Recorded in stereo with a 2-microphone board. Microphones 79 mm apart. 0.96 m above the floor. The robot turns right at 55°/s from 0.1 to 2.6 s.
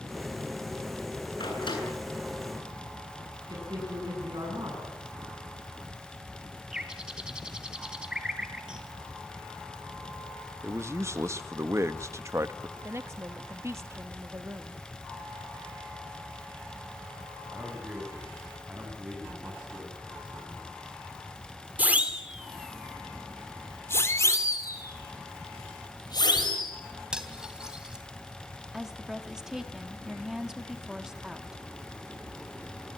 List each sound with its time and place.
1.4 s a door slam: 75° left (ahead or behind), 9.5 m; by 1.8 s 80° left, 9.5 m
3.5 s a man speaking: 55° right (ahead or behind), 8 m
6.7 s a bird: 10° right (ahead or behind), 3 m
10.6 s a man speaking: 35° right (ahead or behind), 1.3 m
12.8 s a woman speaking: 35° right (ahead or behind), 1.3 m
17.5 s a man speaking: 25° right (ahead or behind), 6.5 m
21.8 s a siren: 20° right (ahead or behind), 3 m; by 26.7 s 65° left (ahead or behind), 5.5 m
27.1 s cutlery clinking: 10° right (ahead or behind), 3.5 m
28.7 s a woman speaking: 10° right (ahead or behind), 1.5 m